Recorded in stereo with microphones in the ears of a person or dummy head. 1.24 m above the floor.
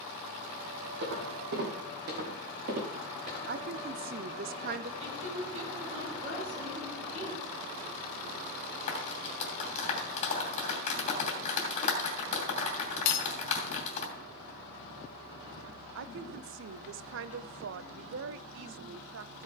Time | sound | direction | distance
1.0 | footsteps | 60° right (ahead or behind) | 2.5 m
3.5 | a woman speaking | 45° right (ahead or behind) | 0.5 m
5.0 | a woman speaking | 35° right (ahead or behind) | 4.5 m
8.9 | a clap | 40° left (ahead or behind) | 3 m
13.1 | breaking glass | 65° left (ahead or behind) | 1.3 m
15.9 | a woman speaking | 65° right (ahead or behind) | 0.5 m